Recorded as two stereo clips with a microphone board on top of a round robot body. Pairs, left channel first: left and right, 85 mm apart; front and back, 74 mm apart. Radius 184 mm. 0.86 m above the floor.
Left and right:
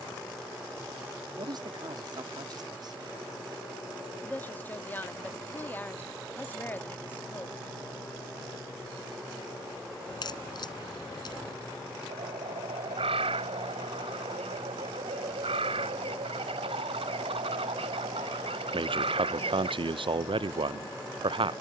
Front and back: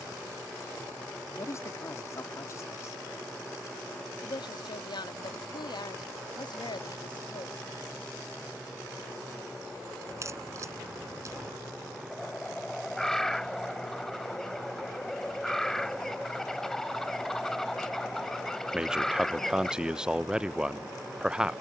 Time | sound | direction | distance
1.4 | a man speaking | 50° right | ?
4.2 | a woman speaking | 20° left | ?
10.1 | a crack | 130° left | ?
12.1 | a bird | 85° right | ?
18.7 | a man speaking | 100° right | ?